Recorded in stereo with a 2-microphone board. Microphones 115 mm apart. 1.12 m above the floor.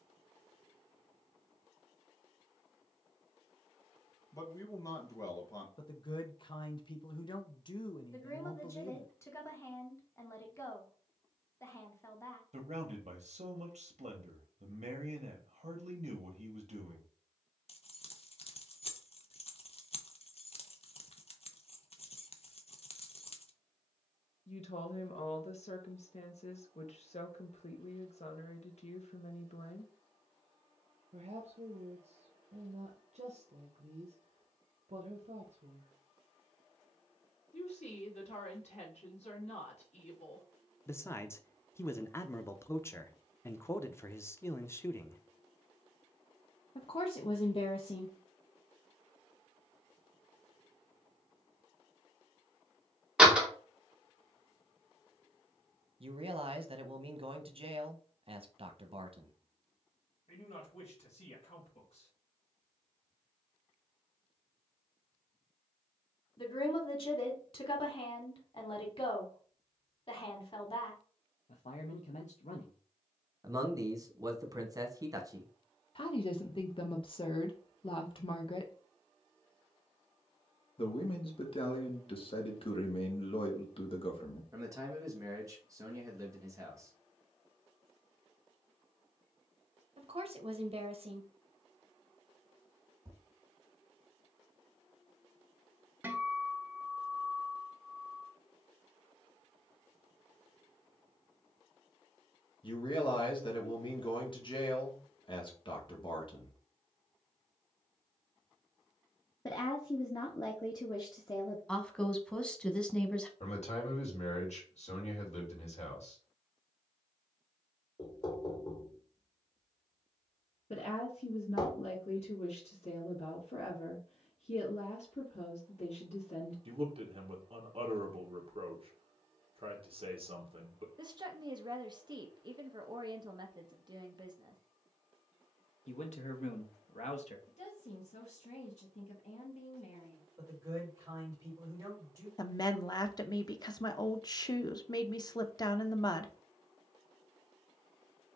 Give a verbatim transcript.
But we will not dwell upon... But the good, kind people who don't do anything. The groom of the gibbet took up a hand and let it go. The hand fell back. Surrounded by so much splendor, the marionette hardly knew what he was doing. You told him all the circumstances which so completely exonerated you from any blame? Perhaps her words were not just like these, but her thoughts were. You see that our intentions are not evil. Besides, he was an admirable poacher, and quoted for his skill in shooting. Of course it was embarrassing. You realize that it will mean going to jail? Asked Doctor Barton. I do not wish to see account books. The groom of the gibbet took up a hand and let it go. The hand fell back. The firemen commenced running. Among these was the Princess Hitachi. Patty doesn't think them absurd, laughed Margaret. The women's battalion decided to remain loyal to the government. From the time of his marriage, Sonia had lived in his house. Of course it was embarrassing. You realize that it will mean going to jail? Asked Doctor Barton. But as he was not likely to wish to sail it, off goes Puss to this neighbor's. From the time of his marriage, Sonia had lived in his house. But as he was not likely to wish to sail about forever, he at last proposed that they should descend. He looked at him with unutterable reproach, tried to say something, but... This struck me as rather steep, even for Oriental methods of doing business. He went to her room, roused her. It does seem so strange to think of Anne being married. But the good, kind people who don't do... The men laughed at me because my old shoes made me slip down in the mud.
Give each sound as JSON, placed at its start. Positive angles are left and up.
{"t": 4.3, "sound": "a man speaking", "side_deg": 30, "distance_m": 0.9}
{"t": 5.8, "sound": "a man speaking", "side_deg": 45, "distance_m": 0.6}
{"t": 8.1, "sound": "a woman speaking", "side_deg": 25, "distance_m": 1.3}
{"t": 12.5, "sound": "a man speaking", "side_deg": -80, "distance_m": 1.4}
{"t": 17.7, "sound": "keys jangling", "side_deg": 60, "distance_m": 0.6}
{"t": 24.5, "sound": "a woman speaking", "side_deg": 70, "distance_m": 1.0}
{"t": 31.1, "sound": "a woman speaking", "side_deg": -75, "distance_m": 1.0}
{"t": 37.5, "sound": "a woman speaking", "side_deg": 70, "distance_m": 1.9}
{"t": 40.9, "sound": "a man speaking", "side_deg": 20, "distance_m": 0.6}
{"t": 46.8, "sound": "a woman speaking", "side_deg": 55, "distance_m": 0.7}
{"t": 53.2, "sound": "a door slam", "side_deg": -5, "distance_m": 1.5}
{"t": 56.0, "sound": "a man speaking", "side_deg": -55, "distance_m": 0.8}
{"t": 60.3, "sound": "a man speaking", "side_deg": 70, "distance_m": 2.0}
{"t": 66.4, "sound": "a woman speaking", "side_deg": 50, "distance_m": 2.0}
{"t": 71.5, "sound": "a man speaking", "side_deg": 90, "distance_m": 0.6}
{"t": 73.4, "sound": "a man speaking", "side_deg": -30, "distance_m": 1.0}
{"t": 76.0, "sound": "a woman speaking", "side_deg": 50, "distance_m": 0.6}
{"t": 80.8, "sound": "a man speaking", "side_deg": 55, "distance_m": 1.4}
{"t": 84.5, "sound": "a man speaking", "side_deg": -25, "distance_m": 1.4}
{"t": 90.0, "sound": "a woman speaking", "side_deg": -55, "distance_m": 1.1}
{"t": 93.0, "sound": "tapping", "side_deg": -20, "distance_m": 2.5}
{"t": 96.0, "sound": "a guitar", "side_deg": -15, "distance_m": 0.8}
{"t": 102.6, "sound": "a man speaking", "side_deg": 45, "distance_m": 1.7}
{"t": 109.5, "sound": "a woman speaking", "side_deg": 35, "distance_m": 0.8}
{"t": 111.7, "sound": "a woman speaking", "side_deg": 10, "distance_m": 1.0}
{"t": 113.4, "sound": "a man speaking", "side_deg": 75, "distance_m": 2.5}
{"t": 118.0, "sound": "knocking", "side_deg": 35, "distance_m": 0.8}
{"t": 120.7, "sound": "a woman speaking", "side_deg": 80, "distance_m": 1.9}
{"t": 126.7, "sound": "a man speaking", "side_deg": -50, "distance_m": 1.5}
{"t": 131.0, "sound": "a woman speaking", "side_deg": -35, "distance_m": 0.9}
{"t": 135.9, "sound": "a man speaking", "side_deg": 85, "distance_m": 1.0}
{"t": 137.5, "sound": "a woman speaking", "side_deg": 85, "distance_m": 1.4}
{"t": 140.4, "sound": "a man speaking", "side_deg": -25, "distance_m": 2.5}
{"t": 142.4, "sound": "a woman speaking", "side_deg": 35, "distance_m": 0.6}